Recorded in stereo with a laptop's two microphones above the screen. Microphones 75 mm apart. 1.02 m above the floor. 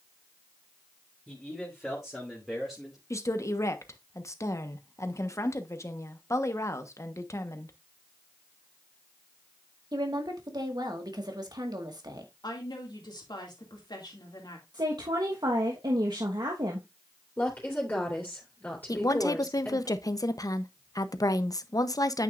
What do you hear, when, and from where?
1.3 s a man speaking: centre (ahead or behind), 3.5 m
3.1 s a woman speaking: 40° left (ahead or behind), 1.2 m
9.9 s a woman speaking: 65° right (ahead or behind), 1.6 m
12.4 s a woman speaking: 70° left (ahead or behind), 2.5 m
14.7 s a woman speaking: 65° right (ahead or behind), 1.2 m
17.4 s a woman speaking: 25° left (ahead or behind), 3 m
18.9 s a woman speaking: 55° left (ahead or behind), 0.8 m